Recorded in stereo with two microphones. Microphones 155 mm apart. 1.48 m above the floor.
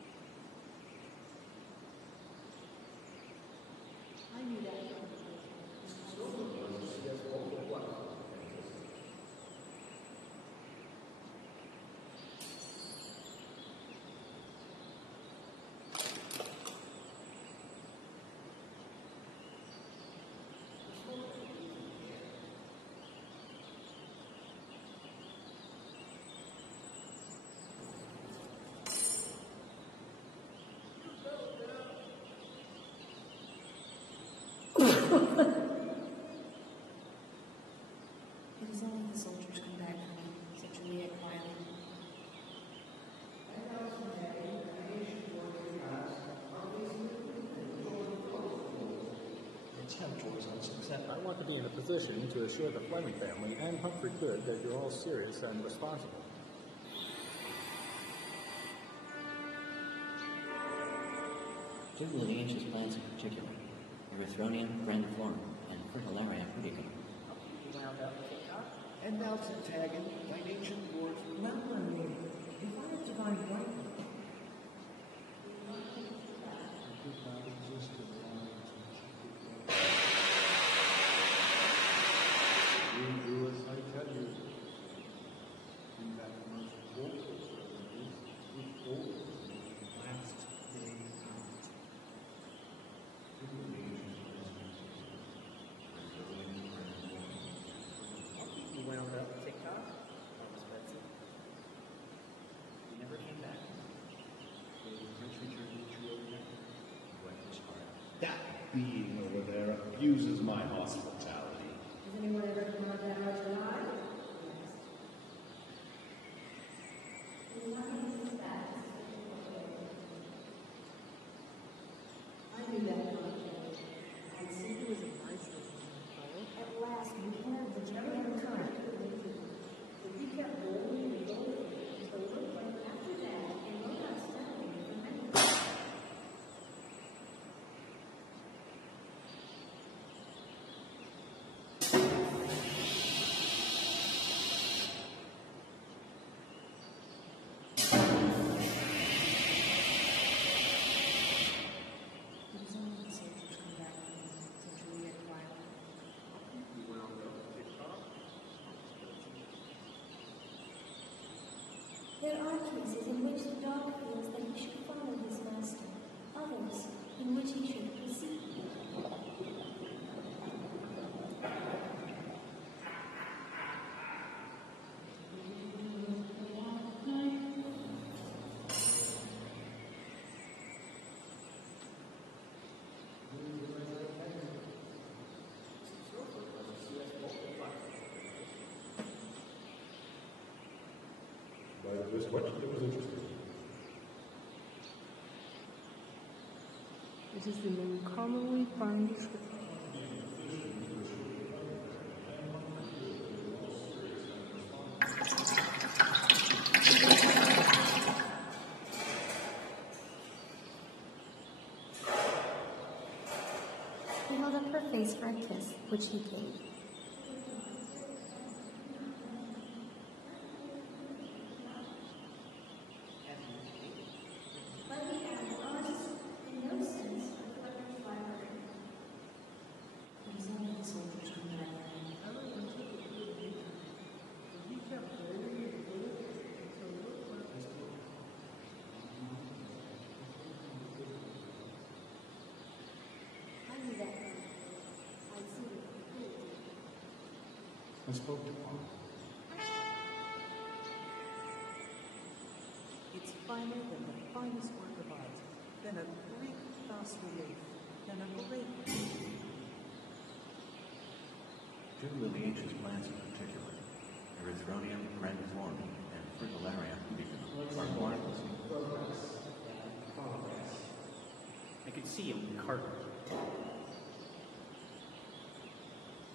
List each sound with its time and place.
4.3 s a woman speaking: 5° right (ahead or behind), 2 m; by 6.8 s 25° left (ahead or behind), 4.5 m
5.8 s a man speaking: 20° left (ahead or behind), 4.5 m
12.4 s dishes clattering: 45° left (ahead or behind), 4 m
15.9 s crushing: 30° right (ahead or behind), 0.8 m
20.8 s a man speaking: 30° left (ahead or behind), 3 m
27.8 s cutlery clinking: 15° right (ahead or behind), 0.7 m
31.0 s a child speaking: 15° left (ahead or behind), 1.1 m
34.8 s a giggle: 35° left (ahead or behind), 0.7 m
38.6 s a woman speaking: 65° left (ahead or behind), 0.9 m
43.5 s a man speaking: 5° right (ahead or behind), 4.5 m
49.7 s a man speaking: 60° left (ahead or behind), 1.6 m
51.1 s a man speaking: 30° right (ahead or behind), 0.5 m
56.8 s a blender: 30° left (ahead or behind), 1.2 m
58.8 s a trumpet: 5° right (ahead or behind), 4 m
60.4 s a bell: 10° left (ahead or behind), 1.2 m
62.0 s a man speaking: 45° left (ahead or behind), 0.8 m
67.3 s a man speaking: 35° left (ahead or behind), 1.2 m
69.0 s a man speaking: 70° left (ahead or behind), 0.9 m
71.4 s a woman speaking: 75° right (ahead or behind), 1.3 m
74.0 s a snare drum: 45° right (ahead or behind), 0.8 m
75.4 s a woman speaking: 25° right (ahead or behind), 4 m
76.8 s a man speaking: 25° left (ahead or behind), 1.5 m
79.7 s a hiss: 30° right (ahead or behind), 4.5 m
82.8 s a man speaking: 15° left (ahead or behind), 1.4 m
89.8 s a man speaking: 70° right (ahead or behind), 1.0 m
93.3 s a man speaking: 35° left (ahead or behind), 4.5 m
98.4 s a man speaking: 85° left, 0.9 m
102.9 s a man speaking: 5° left (ahead or behind), 1.5 m
108.2 s a man speaking: 65° left (ahead or behind), 0.5 m
112.0 s a woman speaking: 55° right (ahead or behind), 1.6 m
117.5 s a woman speaking: 50° right (ahead or behind), 2.5 m
122.5 s a woman speaking: 20° left (ahead or behind), 3 m
124.8 s a woman speaking: 10° right (ahead or behind), 0.5 m
126.6 s a woman speaking: 25° left (ahead or behind), 1.1 m
127.9 s a woman speaking: 25° right (ahead or behind), 3 m
132.8 s a woman speaking: 30° left (ahead or behind), 3.5 m
135.3 s a crack: 30° left (ahead or behind), 0.6 m
141.8 s sawing: 35° right (ahead or behind), 1.3 m
147.8 s sawing: 55° right (ahead or behind), 2.5 m
152.5 s a woman speaking: 70° left (ahead or behind), 1.2 m
156.3 s a man speaking: 5° left (ahead or behind), 1.6 m
162.2 s a woman speaking: 40° right (ahead or behind), 1.8 m
168.4 s boiling: 45° right (ahead or behind), 0.8 m
171.4 s laughter: 30° right (ahead or behind), 4 m
175.0 s singing: 55° right (ahead or behind), 3.5 m
177.6 s cutlery clinking: 10° left (ahead or behind), 3.5 m
183.2 s a man speaking: 35° right (ahead or behind), 2 m
185.8 s a man speaking: 5° left (ahead or behind), 4.5 m
189.0 s a snare drum: 10° left (ahead or behind), 0.7 m
191.8 s a man speaking: 70° left (ahead or behind), 0.9 m
197.3 s a woman speaking: 20° right (ahead or behind), 0.5 m
199.5 s a man speaking: 40° left (ahead or behind), 4 m
205.0 s dripping: 80° right, 0.6 m
208.5 s cutlery clinking: 25° left (ahead or behind), 4.5 m
214.3 s a woman speaking: 20° left (ahead or behind), 0.6 m
217.2 s a woman speaking: centre (ahead or behind), 4.5 m
223.2 s a woman speaking: 60° right (ahead or behind), 2.5 m
224.9 s a woman speaking: 5° right (ahead or behind), 4.5 m
230.2 s a woman speaking: 25° right (ahead or behind), 2.5 m
232.2 s a woman speaking: 65° left (ahead or behind), 1.8 m
237.5 s a man speaking: 45° left (ahead or behind), 4.5 m
243.7 s a woman speaking: 20° left (ahead or behind), 1.7 m
248.1 s a man speaking: 45° left (ahead or behind), 1.4 m
249.5 s a trumpet: 75° left (ahead or behind), 1.0 m
253.1 s a woman speaking: 15° right (ahead or behind), 0.9 m
258.9 s a clunk: 15° left (ahead or behind), 4 m
262.0 s a man speaking: 15° left (ahead or behind), 1.1 m
267.5 s a man speaking: 25° right (ahead or behind), 2.5 m
271.9 s a man speaking: 10° right (ahead or behind), 0.9 m
273.3 s a door slam: 55° right (ahead or behind), 4.5 m